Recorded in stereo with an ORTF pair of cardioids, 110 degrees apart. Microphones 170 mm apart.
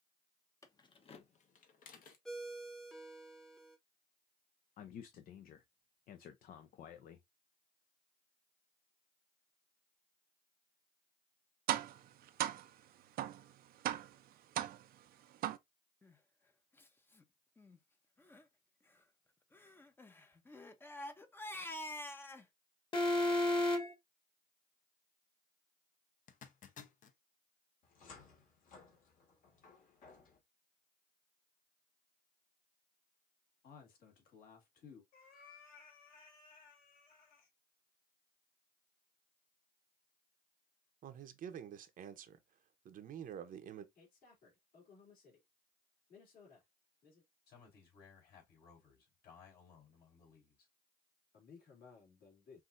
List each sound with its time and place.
0.6 s keys jangling: 20° left, 0.9 m; by 2.1 s 60° left, 1.4 m
2.2 s a ringtone: straight ahead, 0.9 m
4.8 s a man speaking: 55° left, 0.7 m
11.7 s tapping: 60° right, 0.6 m
16.0 s crying: 10° left, 0.7 m
22.9 s an alarm: 30° left, 1.7 m
26.3 s a zipper: 50° left, 0.9 m
27.8 s a cupboard door: 55° left, 1.8 m
33.6 s a man speaking: 60° left, 2 m
35.1 s a cat meowing: 60° left, 2.5 m
41.0 s a man speaking: 55° right, 0.8 m
44.0 s a woman speaking: 60° left, 3 m
47.5 s a man speaking: 65° left, 4 m
51.3 s a man speaking: 65° left, 2.5 m